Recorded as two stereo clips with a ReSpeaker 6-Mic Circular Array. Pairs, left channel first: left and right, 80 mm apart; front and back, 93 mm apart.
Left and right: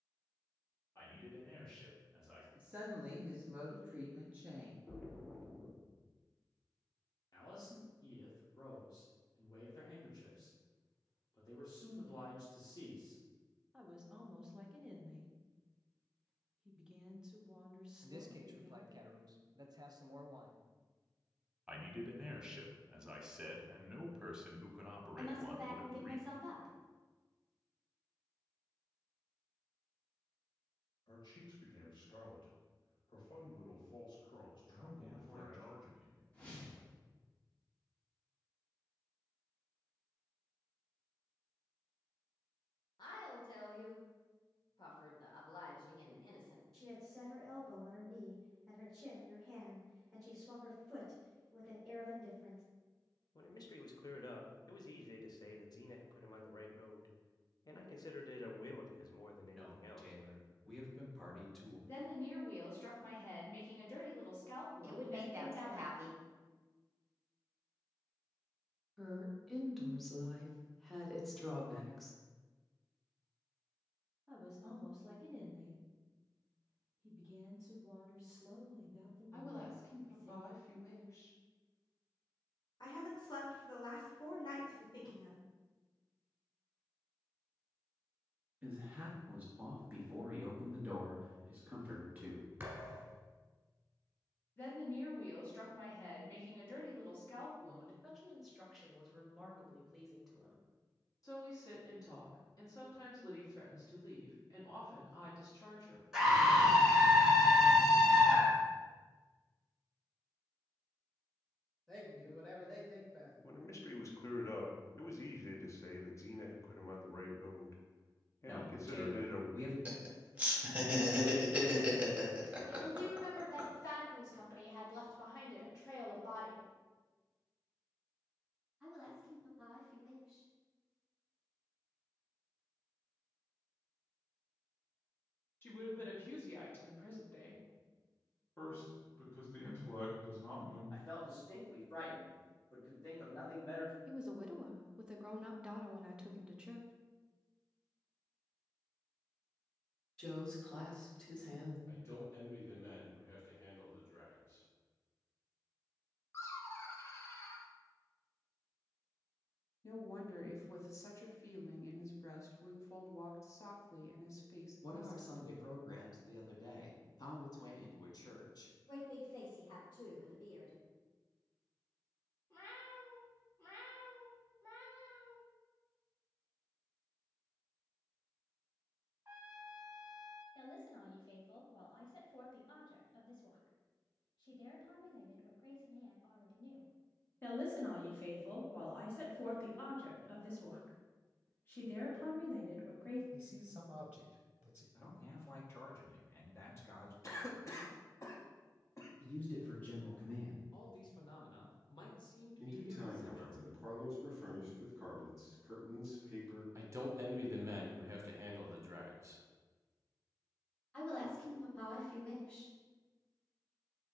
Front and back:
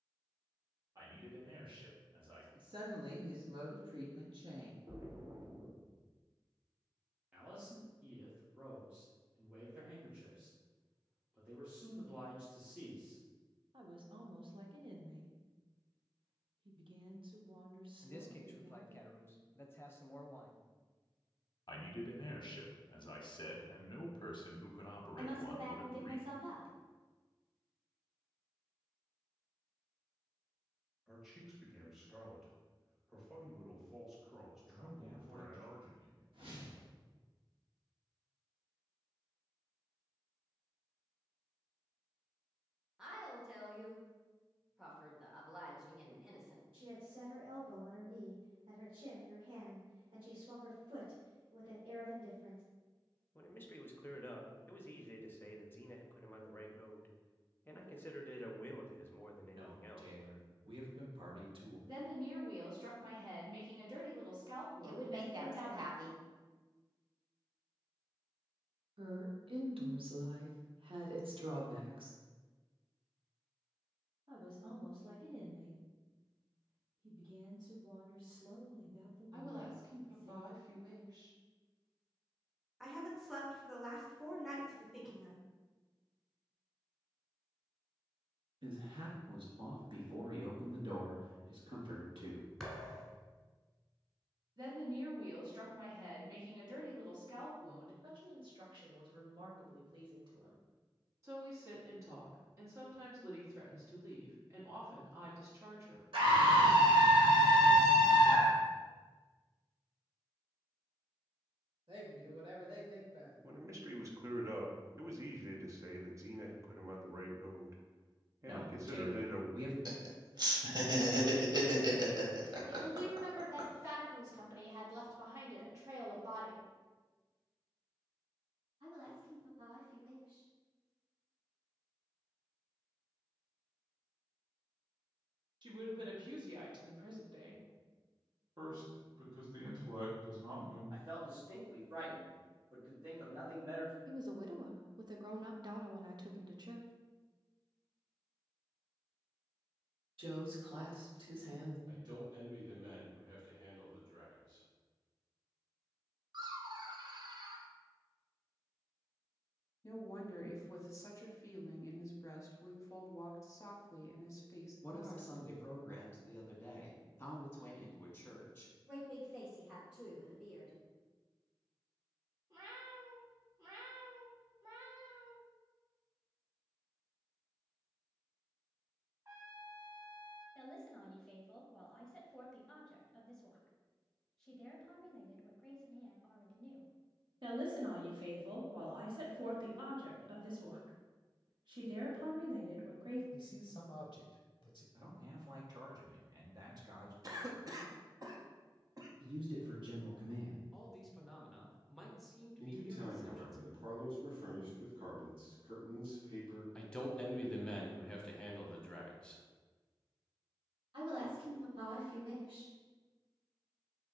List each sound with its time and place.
0.9 s a man speaking: 135° left, 1.4 m; by 2.5 s 160° right, 1.7 m
2.5 s a woman speaking: 160° right, 1.9 m
4.9 s a splash: 155° left, 0.8 m
7.3 s a man speaking: 110° left, 0.9 m
13.7 s a woman speaking: 170° right, 0.7 m
18.0 s a man speaking: 60° right, 0.5 m
21.7 s a man speaking: 10° right, 0.6 m
25.2 s a woman speaking: straight behind, 0.9 m
31.1 s a man speaking: 95° left, 1.3 m
34.7 s a man speaking: straight behind, 1.6 m
36.3 s a whoosh: 160° left, 1.1 m
43.0 s a woman speaking: 100° left, 1.2 m
46.7 s a woman speaking: straight behind, 1.2 m
53.4 s a man speaking: 65° left, 0.5 m
59.5 s a man speaking: straight behind, 1.0 m
61.9 s a woman speaking: 145° left, 1.5 m
64.8 s a woman speaking: 145° right, 0.9 m
69.0 s a woman speaking: straight behind, 0.8 m
74.3 s a woman speaking: 165° right, 1.3 m
79.3 s a woman speaking: 140° left, 1.3 m
82.8 s a woman speaking: 95° left, 1.1 m
88.6 s a man speaking: 160° right, 1.7 m
92.6 s a thud: 80° right, 1.2 m
94.6 s a woman speaking: 150° left, 1.8 m
98.0 s a woman speaking: 175° right, 1.3 m
101.2 s a woman speaking: 125° left, 1.8 m
106.1 s a scream: 170° right, 1.2 m
111.9 s a man speaking: 175° left, 1.5 m
113.4 s a man speaking: 135° left, 0.6 m
118.5 s a man speaking: 140° left, 1.2 m
119.8 s laughter: 155° right, 1.0 m
122.7 s a woman speaking: 130° left, 1.7 m
128.8 s a woman speaking: 170° right, 1.9 m
135.6 s a woman speaking: 150° left, 1.0 m
138.6 s a man speaking: 150° left, 1.7 m
140.9 s a man speaking: 135° left, 1.4 m
144.1 s a woman speaking: 165° right, 0.5 m
150.2 s a woman speaking: 170° left, 1.3 m
151.9 s a man speaking: 145° left, 1.7 m
156.3 s laughter: 145° left, 0.7 m
159.8 s a woman speaking: 50° left, 0.7 m
164.8 s a woman speaking: 65° left, 1.1 m
168.9 s a woman speaking: 100° left, 1.2 m
172.5 s a cat meowing: 140° left, 1.1 m
179.2 s a trumpet: 140° right, 0.9 m
180.6 s a woman speaking: 85° left, 1.2 m
187.4 s a woman speaking: 150° left, 1.1 m
193.3 s a man speaking: 35° right, 0.6 m
194.9 s a man speaking: 145° left, 1.0 m
197.2 s a cough: 135° left, 0.7 m
199.2 s a man speaking: 155° left, 0.7 m
200.7 s a man speaking: 90° left, 0.8 m
202.6 s a man speaking: 175° right, 1.9 m
206.8 s a man speaking: 75° right, 0.7 m
210.9 s a woman speaking: 165° left, 1.6 m